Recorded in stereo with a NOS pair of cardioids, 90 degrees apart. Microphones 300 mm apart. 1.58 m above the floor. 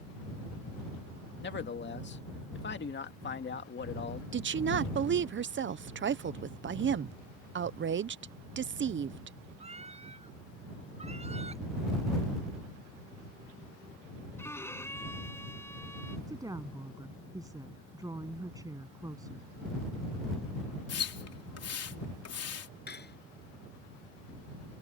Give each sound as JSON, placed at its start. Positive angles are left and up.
{"t": 1.4, "sound": "a man speaking", "azimuth_deg": 40}
{"t": 4.3, "sound": "a woman speaking", "azimuth_deg": -40}
{"t": 9.6, "sound": "a cat meowing", "azimuth_deg": -20}
{"t": 14.4, "sound": "a violin", "azimuth_deg": 10}
{"t": 16.3, "sound": "a woman speaking", "azimuth_deg": -10}
{"t": 20.9, "sound": "a splash", "azimuth_deg": 55}
{"t": 22.9, "sound": "cutlery clinking", "azimuth_deg": 35}